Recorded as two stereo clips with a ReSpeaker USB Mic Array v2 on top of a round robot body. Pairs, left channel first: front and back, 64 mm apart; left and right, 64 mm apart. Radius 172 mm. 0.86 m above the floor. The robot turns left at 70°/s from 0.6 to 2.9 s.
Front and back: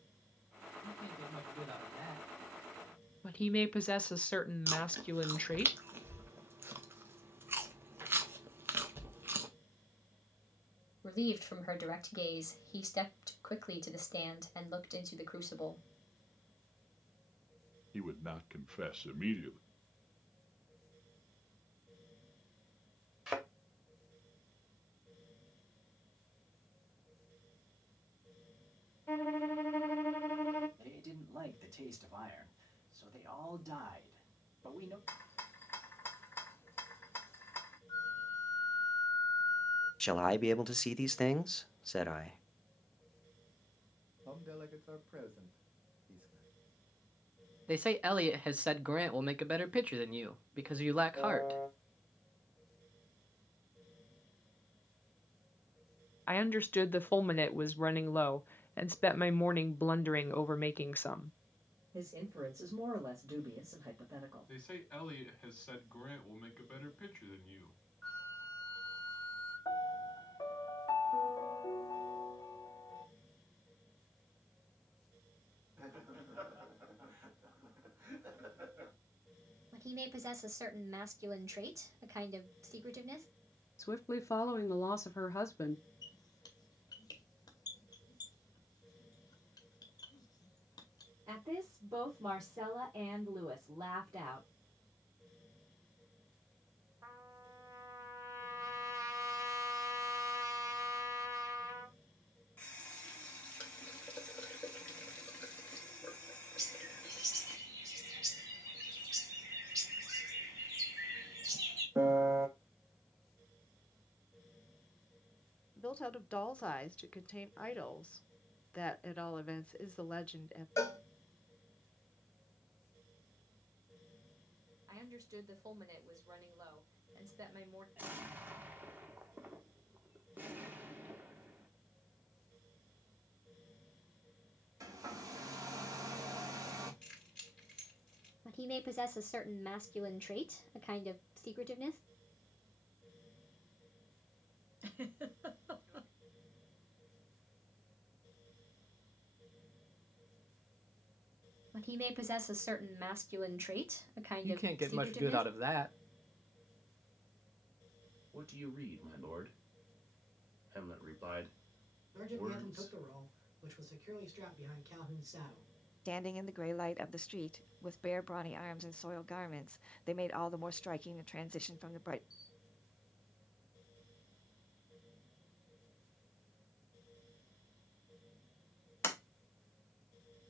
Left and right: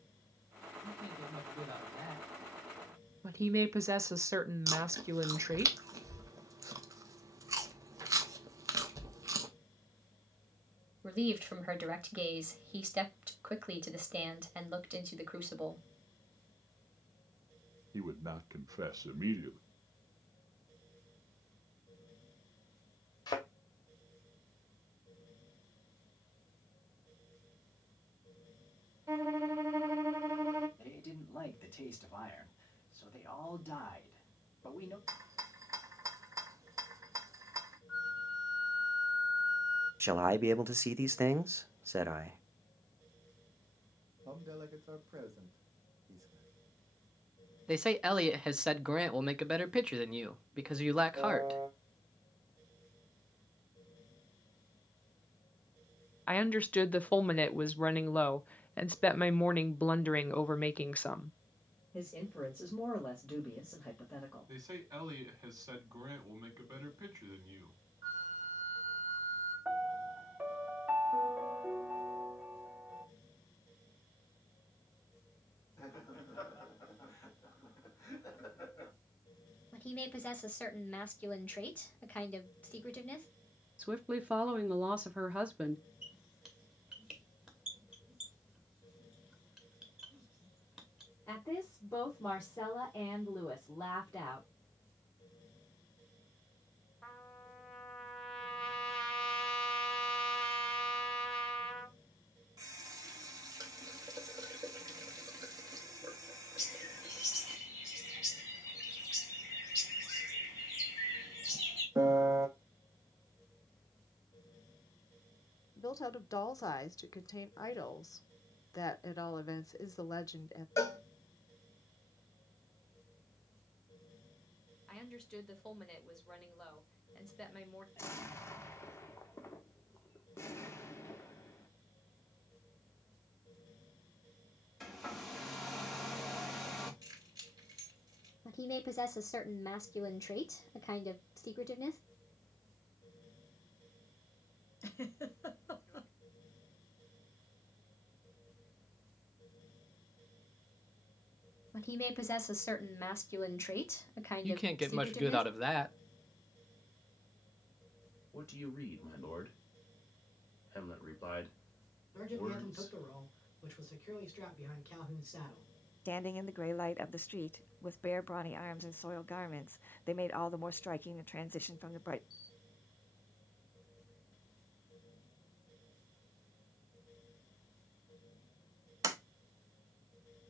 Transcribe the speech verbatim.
But he may possess a certain masculine trait. Relieved from her direct gaze, he stepped quickly to the stand and looked into the crucible. He would not confess immediately. They didn't like the taste of iron, so they all died. But we know... Shall I be able to see these things? Said I. Some delegates are present, he said. They say Elliot has said Grant will make a better pitcher than you, because you lack heart. I understood the fulminate was running low, and spent my morning blundering over making some. His inference is more or less dubious and hypothetical. They say Elliot has said Grant will make a better pitcher than you. But he may possess a certain masculine trait, a kind of secretiveness. Swiftly following the loss of her husband. At this, both Marcella and Louis laughed out. Built out of doll's eyes to contain idols. That, at all events, is the legend at the... I understood the fulminate was running low, and spent my morning... But he may possess a certain masculine trait, a kind of secretiveness. But he may possess a certain masculine trait, a kind you of... You can't get much good out of that. What do you read, my lord? Hamlet replied, Sergeant Latham took the roll, which was securely strapped behind Calhoun's saddle. Standing in the gray light of the street, with bare brawny arms and soiled garments, they made all the more striking the transition from the bright...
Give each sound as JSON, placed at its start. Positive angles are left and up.
{"t": 0.8, "sound": "a man speaking", "azimuth_deg": -40, "distance_m": 1.7}
{"t": 3.2, "sound": "a woman speaking", "azimuth_deg": -65, "distance_m": 0.7}
{"t": 4.7, "sound": "chewing", "azimuth_deg": -125, "distance_m": 0.5}
{"t": 11.0, "sound": "a woman speaking", "azimuth_deg": -30, "distance_m": 1.4}
{"t": 17.9, "sound": "a man speaking", "azimuth_deg": -100, "distance_m": 0.5}
{"t": 23.3, "sound": "a thud", "azimuth_deg": 100, "distance_m": 0.9}
{"t": 29.1, "sound": "a violin", "azimuth_deg": -50, "distance_m": 1.2}
{"t": 30.8, "sound": "a man speaking", "azimuth_deg": 150, "distance_m": 1.9}
{"t": 35.1, "sound": "a rattle", "azimuth_deg": -55, "distance_m": 0.7}
{"t": 37.9, "sound": "a flute", "azimuth_deg": -10, "distance_m": 0.5}
{"t": 40.0, "sound": "a man speaking", "azimuth_deg": -75, "distance_m": 0.6}
{"t": 44.2, "sound": "a man speaking", "azimuth_deg": -115, "distance_m": 1.2}
{"t": 47.7, "sound": "a man speaking", "azimuth_deg": -150, "distance_m": 0.8}
{"t": 51.1, "sound": "a piano", "azimuth_deg": -75, "distance_m": 2.5}
{"t": 56.3, "sound": "a woman speaking", "azimuth_deg": 35, "distance_m": 0.6}
{"t": 61.9, "sound": "a man speaking", "azimuth_deg": 160, "distance_m": 1.8}
{"t": 64.5, "sound": "a man speaking", "azimuth_deg": -75, "distance_m": 2.5}
{"t": 68.0, "sound": "a flute", "azimuth_deg": -80, "distance_m": 1.1}
{"t": 69.7, "sound": "a piano", "azimuth_deg": -25, "distance_m": 0.7}
{"t": 75.8, "sound": "laughter", "azimuth_deg": 130, "distance_m": 3.5}
{"t": 79.7, "sound": "a woman speaking", "azimuth_deg": 155, "distance_m": 1.7}
{"t": 83.8, "sound": "a woman speaking", "azimuth_deg": -20, "distance_m": 0.7}
{"t": 86.0, "sound": "a squeak", "azimuth_deg": -10, "distance_m": 0.8}
{"t": 91.3, "sound": "a woman speaking", "azimuth_deg": 150, "distance_m": 2.5}
{"t": 97.0, "sound": "a trumpet", "azimuth_deg": 175, "distance_m": 1.5}
{"t": 102.6, "sound": "a running tap", "azimuth_deg": -70, "distance_m": 1.3}
{"t": 106.6, "sound": "a bird", "azimuth_deg": 140, "distance_m": 2.5}
{"t": 112.0, "sound": "a piano", "azimuth_deg": -130, "distance_m": 0.7}
{"t": 115.8, "sound": "a woman speaking", "azimuth_deg": 70, "distance_m": 0.6}
{"t": 120.8, "sound": "a cowbell", "azimuth_deg": 45, "distance_m": 0.7}
{"t": 124.9, "sound": "a woman speaking", "azimuth_deg": 170, "distance_m": 1.8}
{"t": 128.0, "sound": "an explosion", "azimuth_deg": 125, "distance_m": 1.1}
{"t": 134.8, "sound": "a hair dryer", "azimuth_deg": 175, "distance_m": 1.5}
{"t": 137.0, "sound": "keys jangling", "azimuth_deg": -80, "distance_m": 2.0}
{"t": 138.4, "sound": "a woman speaking", "azimuth_deg": 75, "distance_m": 0.6}
{"t": 144.8, "sound": "a giggle", "azimuth_deg": 125, "distance_m": 1.0}
{"t": 151.7, "sound": "a woman speaking", "azimuth_deg": 135, "distance_m": 1.1}
{"t": 154.4, "sound": "a man speaking", "azimuth_deg": 180, "distance_m": 0.9}
{"t": 158.3, "sound": "a man speaking", "azimuth_deg": 135, "distance_m": 2.5}
{"t": 162.1, "sound": "a man speaking", "azimuth_deg": 145, "distance_m": 4.0}
{"t": 166.1, "sound": "a woman speaking", "azimuth_deg": 60, "distance_m": 0.5}
{"t": 172.3, "sound": "a camera shutter", "azimuth_deg": -5, "distance_m": 1.0}
{"t": 179.0, "sound": "a sliding door", "azimuth_deg": -55, "distance_m": 0.6}